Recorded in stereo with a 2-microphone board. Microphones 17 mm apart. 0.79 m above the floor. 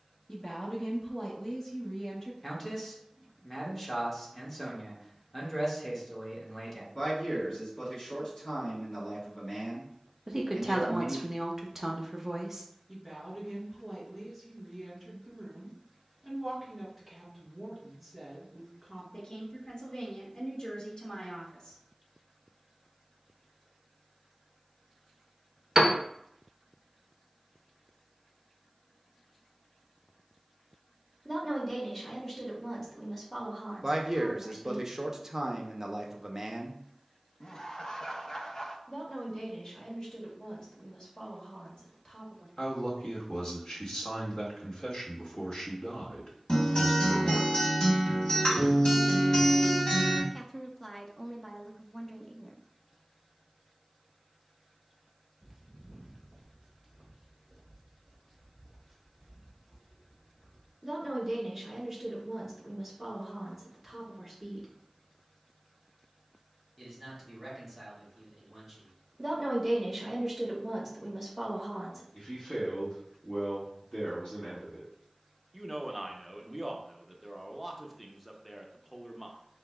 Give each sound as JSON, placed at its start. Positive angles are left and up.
{"t": 0.3, "sound": "a woman speaking", "side_deg": 25, "distance_m": 0.7}
{"t": 2.4, "sound": "a man speaking", "side_deg": 15, "distance_m": 1.1}
{"t": 7.0, "sound": "a man speaking", "side_deg": 35, "distance_m": 2.0}
{"t": 10.3, "sound": "a woman speaking", "side_deg": -20, "distance_m": 0.6}
{"t": 12.9, "sound": "a woman speaking", "side_deg": -5, "distance_m": 2.0}
{"t": 19.1, "sound": "a woman speaking", "side_deg": 50, "distance_m": 1.1}
{"t": 25.8, "sound": "a piano", "side_deg": -35, "distance_m": 0.6}
{"t": 31.2, "sound": "a woman speaking", "side_deg": 15, "distance_m": 1.6}
{"t": 33.8, "sound": "a man speaking", "side_deg": -25, "distance_m": 0.5}
{"t": 37.4, "sound": "laughter", "side_deg": 40, "distance_m": 0.7}
{"t": 38.9, "sound": "a woman speaking", "side_deg": 45, "distance_m": 1.3}
{"t": 42.6, "sound": "a man speaking", "side_deg": 50, "distance_m": 1.3}
{"t": 46.5, "sound": "a guitar", "side_deg": 55, "distance_m": 1.3}
{"t": 50.3, "sound": "a woman speaking", "side_deg": 15, "distance_m": 0.5}
{"t": 55.4, "sound": "footsteps", "side_deg": -10, "distance_m": 0.8}
{"t": 60.8, "sound": "a woman speaking", "side_deg": -5, "distance_m": 1.9}
{"t": 66.8, "sound": "a man speaking", "side_deg": -5, "distance_m": 1.7}
{"t": 69.2, "sound": "a woman speaking", "side_deg": 5, "distance_m": 1.3}
{"t": 72.1, "sound": "a man speaking", "side_deg": 40, "distance_m": 1.2}
{"t": 75.5, "sound": "a man speaking", "side_deg": 5, "distance_m": 0.6}